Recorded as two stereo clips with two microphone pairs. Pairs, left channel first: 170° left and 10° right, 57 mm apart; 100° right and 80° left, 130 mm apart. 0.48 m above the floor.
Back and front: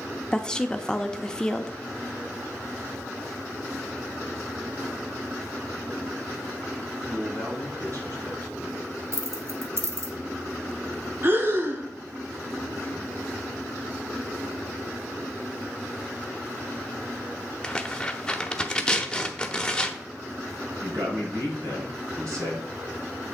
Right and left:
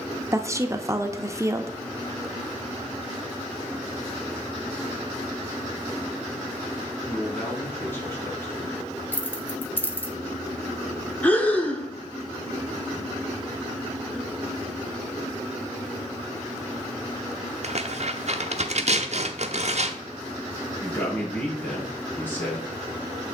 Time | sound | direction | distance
0.3 | a woman speaking | 115° left | 0.7 m
7.0 | a man speaking | 25° right | 3 m
9.1 | keys jangling | 30° right | 0.9 m
11.2 | breathing | 25° right | 1.2 m
17.6 | tearing paper | 95° left | 0.8 m
20.8 | a man speaking | 25° right | 4.5 m